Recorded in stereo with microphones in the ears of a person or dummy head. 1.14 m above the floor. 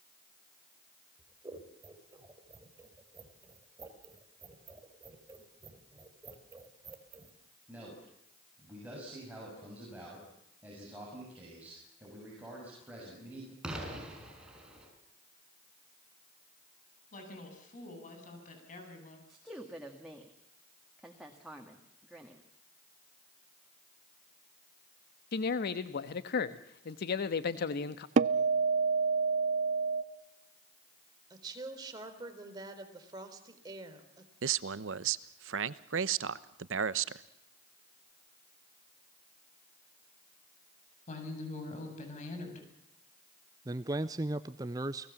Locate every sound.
1.2 s scissors: 25° right (ahead or behind), 3.5 m
7.7 s a man speaking: 10° right (ahead or behind), 7 m
13.6 s an explosion: 10° right (ahead or behind), 5.5 m
17.1 s a woman speaking: 45° left (ahead or behind), 8 m
19.3 s a woman speaking: 5° right (ahead or behind), 1.8 m
25.3 s a man speaking: 55° left (ahead or behind), 1.2 m
28.2 s a guitar: 50° right (ahead or behind), 0.8 m
31.3 s a woman speaking: 25° right (ahead or behind), 3.5 m
34.4 s a man speaking: 75° right (ahead or behind), 0.9 m
41.1 s a woman speaking: 45° left (ahead or behind), 8 m
43.6 s a man speaking: 20° right (ahead or behind), 0.6 m